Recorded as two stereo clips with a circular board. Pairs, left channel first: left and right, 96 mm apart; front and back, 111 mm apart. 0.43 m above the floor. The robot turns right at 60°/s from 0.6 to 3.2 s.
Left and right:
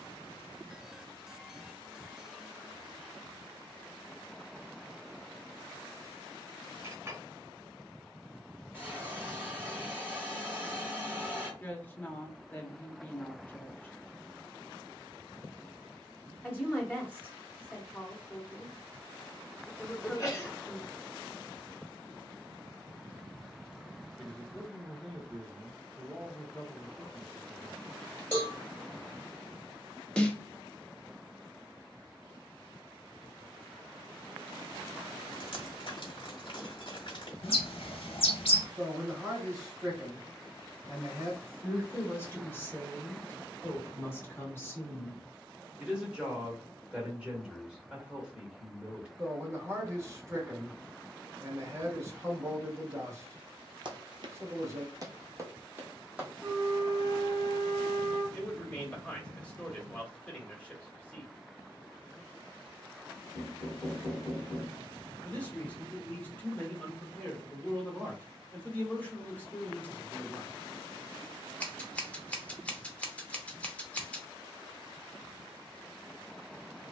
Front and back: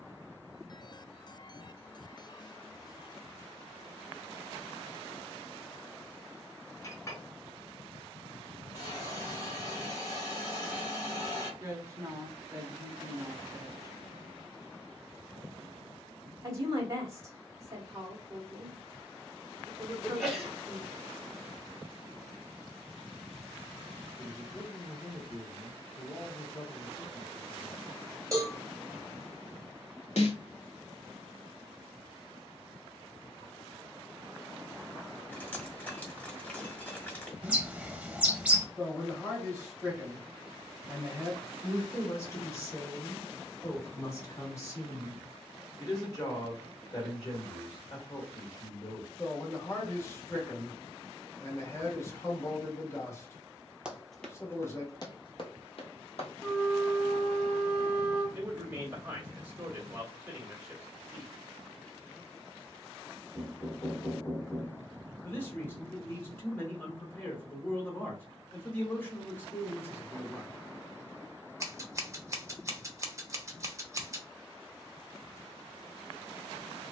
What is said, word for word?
I do my best, said Paul coldly. It was so good. So when the heart is stricken and the head, Luther was to be saved, hope must come soon. It is a job that engenders a healthy humility. So when the heart is stricken and the head is humbled in the dust, simple as it. They would remain behind and distort it while fitting their ships to sea. For this reason, it leaves too many unprepared for the world of art and for the emotional experiences of their life.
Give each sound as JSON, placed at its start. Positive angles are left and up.
{"t": 6.8, "sound": "a clink", "azimuth_deg": -45, "distance_m": 0.6}
{"t": 8.7, "sound": "a hiss", "azimuth_deg": -30, "distance_m": 1.1}
{"t": 11.6, "sound": "a woman speaking", "azimuth_deg": 145, "distance_m": 0.8}
{"t": 16.4, "sound": "a woman speaking", "azimuth_deg": 150, "distance_m": 1.0}
{"t": 20.0, "sound": "a sneeze", "azimuth_deg": 90, "distance_m": 1.0}
{"t": 24.2, "sound": "a man speaking", "azimuth_deg": -5, "distance_m": 0.8}
{"t": 28.3, "sound": "a cowbell", "azimuth_deg": 150, "distance_m": 1.3}
{"t": 30.2, "sound": "a snare drum", "azimuth_deg": 10, "distance_m": 0.8}
{"t": 35.3, "sound": "dripping", "azimuth_deg": 70, "distance_m": 1.2}
{"t": 37.4, "sound": "a bird", "azimuth_deg": 100, "distance_m": 0.6}
{"t": 38.8, "sound": "a man speaking", "azimuth_deg": -55, "distance_m": 1.7}
{"t": 41.4, "sound": "a woman speaking", "azimuth_deg": 40, "distance_m": 1.2}
{"t": 45.8, "sound": "a woman speaking", "azimuth_deg": -15, "distance_m": 1.4}
{"t": 49.2, "sound": "a man speaking", "azimuth_deg": -50, "distance_m": 1.0}
{"t": 53.9, "sound": "running footsteps", "azimuth_deg": -100, "distance_m": 0.7}
{"t": 56.4, "sound": "a flute", "azimuth_deg": -90, "distance_m": 1.8}
{"t": 58.3, "sound": "a man speaking", "azimuth_deg": 145, "distance_m": 1.3}
{"t": 63.3, "sound": "knocking", "azimuth_deg": 35, "distance_m": 1.2}
{"t": 65.2, "sound": "a man speaking", "azimuth_deg": 40, "distance_m": 1.2}
{"t": 71.6, "sound": "scissors", "azimuth_deg": 155, "distance_m": 0.6}